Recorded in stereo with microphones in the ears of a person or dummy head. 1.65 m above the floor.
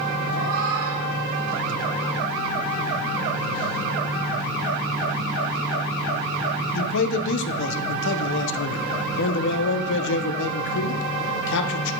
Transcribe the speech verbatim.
Played the deuce with us at Kentucky last winter, burned the railroad bridge over Beaver Creek, captured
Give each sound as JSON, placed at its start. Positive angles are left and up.
{"t": 0.3, "sound": "a cat meowing", "side_deg": -75, "distance_m": 5.5}
{"t": 6.8, "sound": "a man speaking", "side_deg": 65, "distance_m": 0.8}